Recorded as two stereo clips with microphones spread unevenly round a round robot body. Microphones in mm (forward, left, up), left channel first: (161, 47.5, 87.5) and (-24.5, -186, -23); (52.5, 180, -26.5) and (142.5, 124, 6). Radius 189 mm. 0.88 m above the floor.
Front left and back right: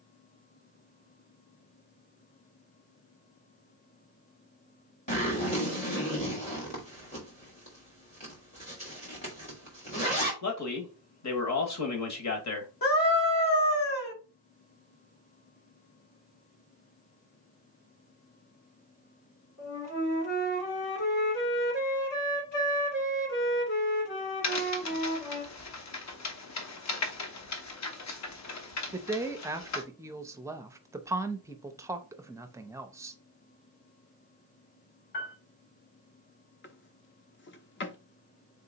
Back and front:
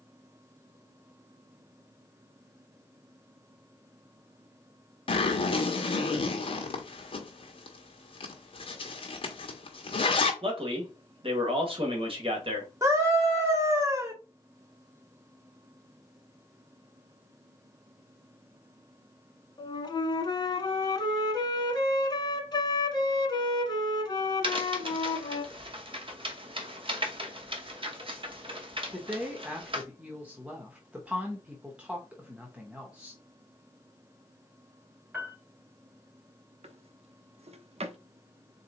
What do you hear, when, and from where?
5.1 s a zipper: 130° left, 1.4 m
10.4 s a man speaking: 10° left, 1.5 m
12.8 s a scream: 35° left, 1.8 m
19.6 s a flute: 90° left, 1.6 m
24.4 s a crack: 10° left, 1.0 m
28.9 s a woman speaking: 135° right, 0.5 m
35.1 s a piano: 50° left, 3 m
36.6 s a drawer: 5° right, 0.7 m